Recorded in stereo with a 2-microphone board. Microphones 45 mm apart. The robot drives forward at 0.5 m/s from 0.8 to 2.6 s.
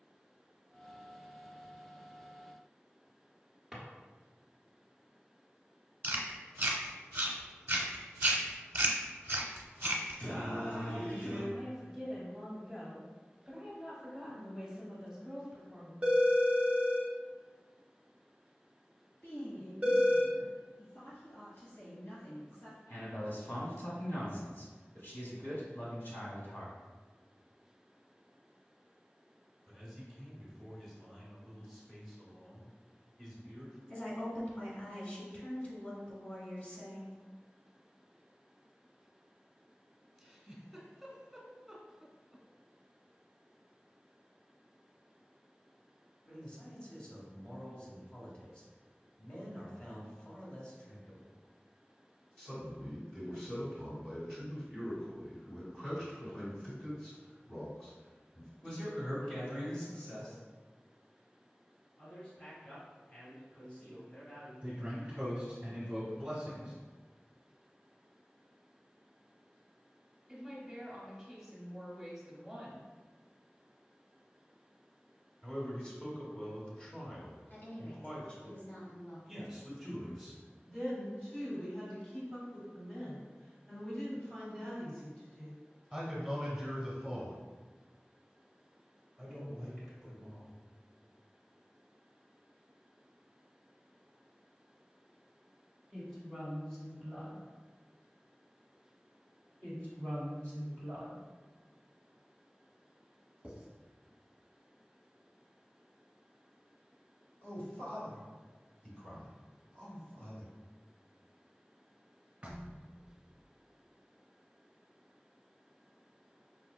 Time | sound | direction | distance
3.7 | a drawer | 5° right (ahead or behind) | 0.9 m
6.0 | chewing | 60° right (ahead or behind) | 0.6 m
10.2 | singing | 30° left (ahead or behind) | 1.6 m
11.5 | a woman speaking | 15° right (ahead or behind) | 1.3 m
16.0 | a phone ringing | 30° right (ahead or behind) | 0.6 m
19.2 | a woman speaking | 60° left (ahead or behind) | 1.8 m
22.9 | a man speaking | 50° left (ahead or behind) | 1.4 m
29.7 | a man speaking | centre (ahead or behind) | 1.2 m
33.9 | a woman speaking | 25° left (ahead or behind) | 1.0 m
40.2 | a giggle | 5° right (ahead or behind) | 0.7 m
46.2 | a man speaking | 20° left (ahead or behind) | 1.0 m
52.4 | a man speaking | 15° left (ahead or behind) | 1.9 m
58.6 | a man speaking | 15° left (ahead or behind) | 1.8 m
62.0 | a man speaking | 25° left (ahead or behind) | 1.4 m
64.6 | a man speaking | 25° right (ahead or behind) | 1.2 m
70.3 | a woman speaking | 10° right (ahead or behind) | 1.3 m
75.4 | a man speaking | 15° left (ahead or behind) | 1.0 m
77.5 | a woman speaking | 40° left (ahead or behind) | 1.1 m
79.3 | a man speaking | centre (ahead or behind) | 1.3 m
80.7 | a woman speaking | 15° left (ahead or behind) | 1.8 m
85.9 | a man speaking | 15° right (ahead or behind) | 1.0 m
89.2 | a man speaking | 5° left (ahead or behind) | 1.5 m
95.9 | a woman speaking | 5° left (ahead or behind) | 1.9 m
99.6 | a woman speaking | 30° left (ahead or behind) | 2.0 m
103.4 | writing | 35° right (ahead or behind) | 1.1 m
107.4 | a man speaking | 25° left (ahead or behind) | 1.1 m
112.4 | knocking | 35° right (ahead or behind) | 0.7 m